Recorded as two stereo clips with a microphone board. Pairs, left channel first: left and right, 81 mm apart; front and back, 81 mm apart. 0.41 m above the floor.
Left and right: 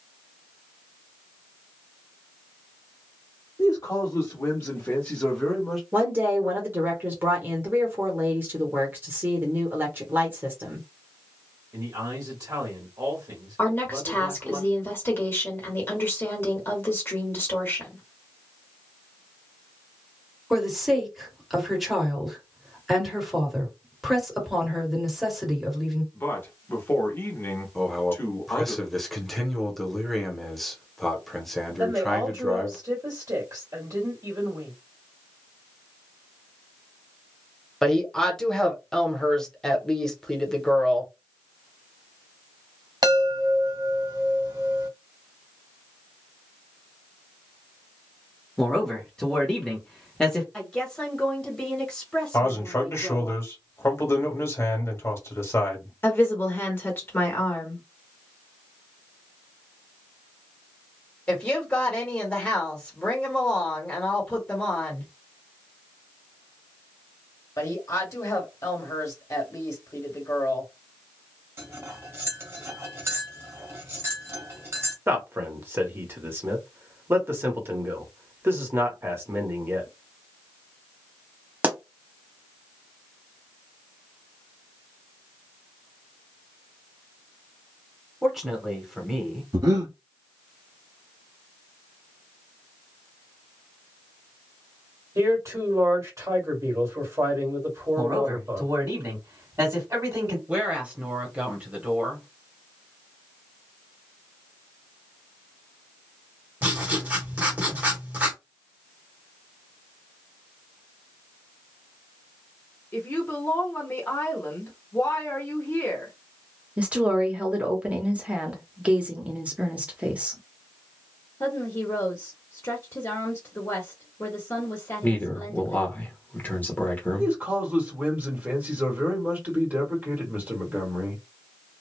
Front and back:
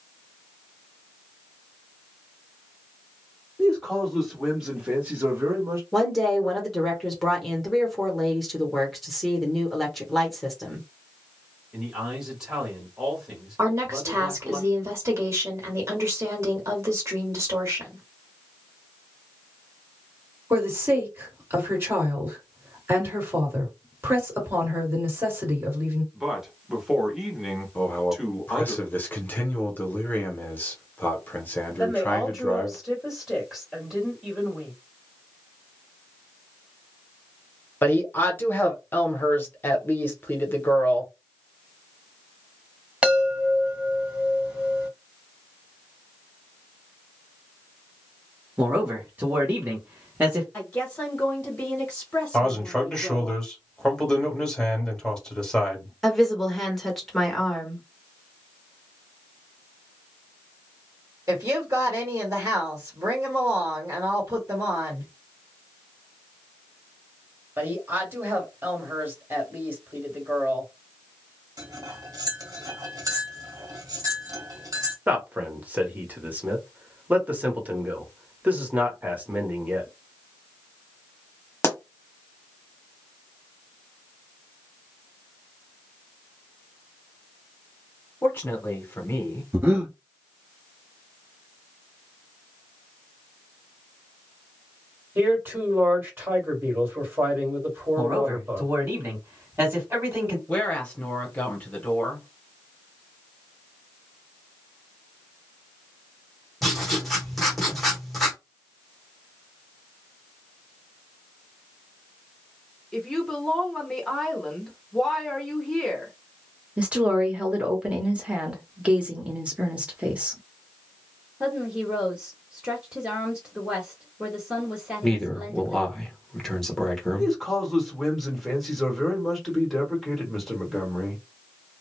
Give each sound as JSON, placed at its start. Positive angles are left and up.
{"t": 3.6, "sound": "a man speaking", "azimuth_deg": 70, "distance_m": 1.3}
{"t": 5.9, "sound": "a woman speaking", "azimuth_deg": -95, "distance_m": 1.1}
{"t": 11.7, "sound": "a man speaking", "azimuth_deg": -100, "distance_m": 1.3}
{"t": 13.6, "sound": "a woman speaking", "azimuth_deg": 140, "distance_m": 1.3}
{"t": 20.5, "sound": "a woman speaking", "azimuth_deg": 180, "distance_m": 1.5}
{"t": 26.1, "sound": "a man speaking", "azimuth_deg": 100, "distance_m": 1.0}
{"t": 27.8, "sound": "a man speaking", "azimuth_deg": 5, "distance_m": 0.8}
{"t": 31.8, "sound": "a woman speaking", "azimuth_deg": -100, "distance_m": 1.6}
{"t": 37.8, "sound": "a woman speaking", "azimuth_deg": 15, "distance_m": 0.8}
{"t": 43.0, "sound": "a chime", "azimuth_deg": -110, "distance_m": 1.5}
{"t": 48.6, "sound": "a man speaking", "azimuth_deg": 155, "distance_m": 0.9}
{"t": 50.5, "sound": "a woman speaking", "azimuth_deg": 35, "distance_m": 1.0}
{"t": 52.3, "sound": "a man speaking", "azimuth_deg": 75, "distance_m": 1.4}
{"t": 56.0, "sound": "a woman speaking", "azimuth_deg": 85, "distance_m": 1.2}
{"t": 61.3, "sound": "a woman speaking", "azimuth_deg": 160, "distance_m": 1.2}
{"t": 67.6, "sound": "a woman speaking", "azimuth_deg": 125, "distance_m": 1.4}
{"t": 71.6, "sound": "cutlery clinking", "azimuth_deg": -145, "distance_m": 1.0}
{"t": 75.1, "sound": "a man speaking", "azimuth_deg": -130, "distance_m": 0.9}
{"t": 81.6, "sound": "a pop", "azimuth_deg": -35, "distance_m": 0.9}
{"t": 88.2, "sound": "a man speaking", "azimuth_deg": -10, "distance_m": 0.9}
{"t": 89.5, "sound": "breathing", "azimuth_deg": -120, "distance_m": 1.1}
{"t": 95.2, "sound": "a man speaking", "azimuth_deg": -125, "distance_m": 1.8}
{"t": 98.0, "sound": "a man speaking", "azimuth_deg": -135, "distance_m": 1.9}
{"t": 100.5, "sound": "a woman speaking", "azimuth_deg": -50, "distance_m": 1.0}
{"t": 106.6, "sound": "writing", "azimuth_deg": -90, "distance_m": 1.5}
{"t": 112.9, "sound": "a woman speaking", "azimuth_deg": 85, "distance_m": 0.8}
{"t": 116.8, "sound": "a woman speaking", "azimuth_deg": -135, "distance_m": 0.8}
{"t": 121.4, "sound": "a woman speaking", "azimuth_deg": 115, "distance_m": 1.3}
{"t": 125.0, "sound": "a man speaking", "azimuth_deg": 80, "distance_m": 0.9}
{"t": 127.2, "sound": "a man speaking", "azimuth_deg": -95, "distance_m": 1.3}